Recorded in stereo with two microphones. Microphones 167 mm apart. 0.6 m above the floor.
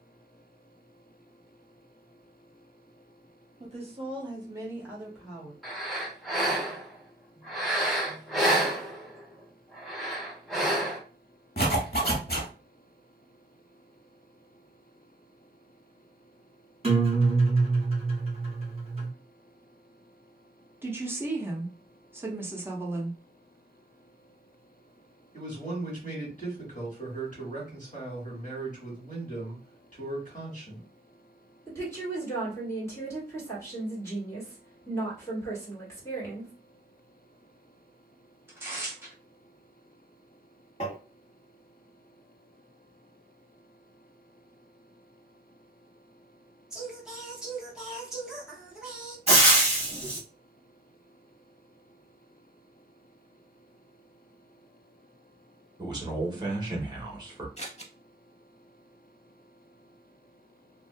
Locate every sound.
3.6 s a woman speaking: 40° right (ahead or behind), 0.9 m; by 5.5 s 5° left (ahead or behind), 1.1 m
5.6 s breathing: centre (ahead or behind), 0.7 m
11.6 s a zipper: 65° left (ahead or behind), 0.7 m
16.8 s a guitar: 35° right (ahead or behind), 1.1 m
20.8 s a woman speaking: 15° right (ahead or behind), 0.6 m
25.3 s a man speaking: 45° left (ahead or behind), 1.3 m
31.7 s a woman speaking: 15° left (ahead or behind), 1.4 m
38.5 s tearing paper: 15° right (ahead or behind), 1.2 m
40.8 s tapping: 35° left (ahead or behind), 1.5 m
46.7 s singing: 5° right (ahead or behind), 1.0 m
49.3 s frying: 35° right (ahead or behind), 1.0 m
55.8 s a man speaking: 25° right (ahead or behind), 1.0 m
57.6 s scissors: 40° left (ahead or behind), 0.5 m